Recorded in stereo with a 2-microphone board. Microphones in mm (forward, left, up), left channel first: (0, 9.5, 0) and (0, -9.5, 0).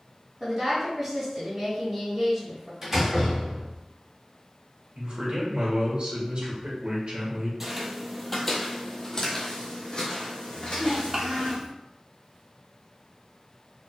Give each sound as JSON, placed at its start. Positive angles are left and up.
{"t": 0.4, "sound": "a woman speaking", "side_deg": -20, "distance_m": 1.8}
{"t": 2.8, "sound": "a door slam", "side_deg": -20, "distance_m": 1.1}
{"t": 5.0, "sound": "a man speaking", "side_deg": -60, "distance_m": 1.8}
{"t": 7.6, "sound": "footsteps", "side_deg": -20, "distance_m": 0.8}
{"t": 10.6, "sound": "a child speaking", "side_deg": -40, "distance_m": 0.8}